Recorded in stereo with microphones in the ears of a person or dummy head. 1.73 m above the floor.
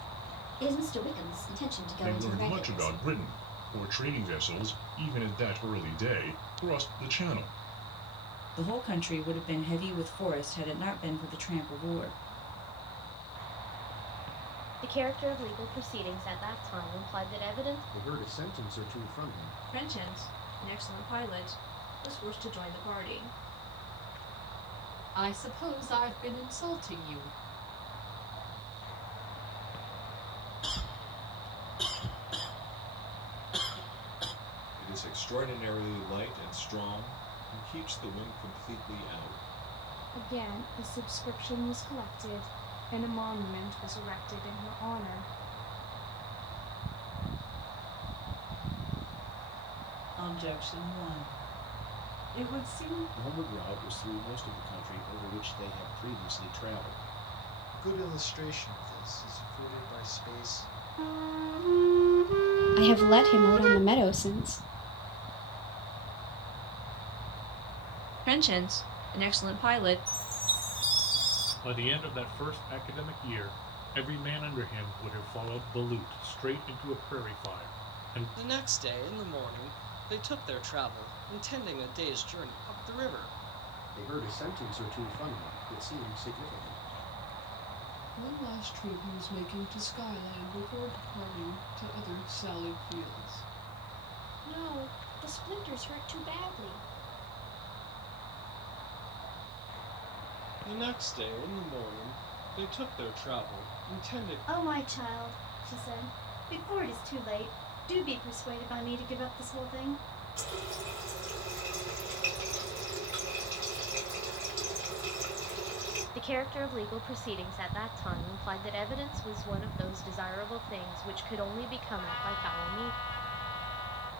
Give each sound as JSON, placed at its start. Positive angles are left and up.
{"t": 0.6, "sound": "a woman speaking", "side_deg": 35, "distance_m": 1.8}
{"t": 2.0, "sound": "a man speaking", "side_deg": -75, "distance_m": 0.8}
{"t": 8.6, "sound": "a woman speaking", "side_deg": 35, "distance_m": 1.2}
{"t": 14.8, "sound": "a woman speaking", "side_deg": -15, "distance_m": 0.8}
{"t": 17.9, "sound": "a man speaking", "side_deg": 50, "distance_m": 0.6}
{"t": 19.7, "sound": "a woman speaking", "side_deg": 35, "distance_m": 2.5}
{"t": 25.1, "sound": "a woman speaking", "side_deg": -50, "distance_m": 1.2}
{"t": 30.6, "sound": "a cough", "side_deg": 0, "distance_m": 0.6}
{"t": 34.8, "sound": "a man speaking", "side_deg": 55, "distance_m": 1.7}
{"t": 40.1, "sound": "a woman speaking", "side_deg": 15, "distance_m": 1.4}
{"t": 50.2, "sound": "a woman speaking", "side_deg": -20, "distance_m": 1.5}
{"t": 53.1, "sound": "a man speaking", "side_deg": 30, "distance_m": 1.2}
{"t": 57.7, "sound": "a man speaking", "side_deg": 65, "distance_m": 1.1}
{"t": 61.0, "sound": "a flute", "side_deg": -60, "distance_m": 0.6}
{"t": 62.8, "sound": "a woman speaking", "side_deg": 25, "distance_m": 0.6}
{"t": 68.3, "sound": "a woman speaking", "side_deg": -55, "distance_m": 0.6}
{"t": 70.1, "sound": "a chime", "side_deg": -30, "distance_m": 2.5}
{"t": 71.6, "sound": "a man speaking", "side_deg": 10, "distance_m": 0.7}
{"t": 78.4, "sound": "a man speaking", "side_deg": -85, "distance_m": 0.6}
{"t": 84.0, "sound": "a man speaking", "side_deg": 10, "distance_m": 1.9}
{"t": 88.2, "sound": "a woman speaking", "side_deg": 45, "distance_m": 1.4}
{"t": 94.5, "sound": "a woman speaking", "side_deg": -25, "distance_m": 0.7}
{"t": 100.7, "sound": "a man speaking", "side_deg": -25, "distance_m": 0.8}
{"t": 104.5, "sound": "a woman speaking", "side_deg": 10, "distance_m": 1.5}
{"t": 110.4, "sound": "a running tap", "side_deg": -15, "distance_m": 1.2}
{"t": 116.2, "sound": "a woman speaking", "side_deg": -5, "distance_m": 0.6}
{"t": 121.9, "sound": "a trumpet", "side_deg": 30, "distance_m": 2.5}